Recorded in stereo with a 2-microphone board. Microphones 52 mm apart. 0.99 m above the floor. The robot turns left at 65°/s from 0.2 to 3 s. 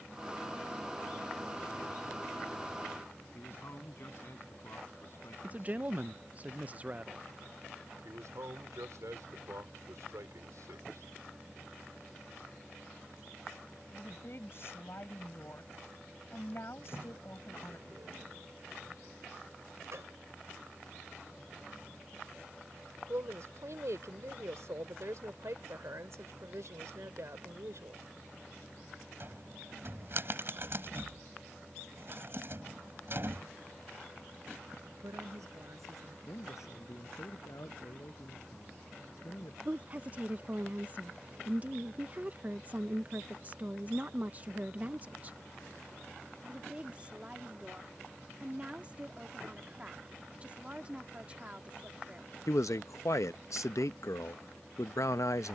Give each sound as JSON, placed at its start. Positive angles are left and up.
{"t": 3.3, "sound": "a man speaking", "side_deg": 50}
{"t": 5.4, "sound": "a man speaking", "side_deg": -30}
{"t": 8.0, "sound": "a man speaking", "side_deg": -80}
{"t": 13.9, "sound": "a woman speaking", "side_deg": 50}
{"t": 16.8, "sound": "a toilet flushing", "side_deg": -70}
{"t": 19.9, "sound": "a gunshot", "side_deg": -65}
{"t": 23.1, "sound": "a woman speaking", "side_deg": -70}
{"t": 29.2, "sound": "a cupboard door", "side_deg": -50}
{"t": 34.9, "sound": "a woman speaking", "side_deg": -75}
{"t": 36.3, "sound": "a man speaking", "side_deg": 75}
{"t": 39.6, "sound": "a woman speaking", "side_deg": -35}
{"t": 46.4, "sound": "a woman speaking", "side_deg": -25}
{"t": 52.5, "sound": "a man speaking", "side_deg": 80}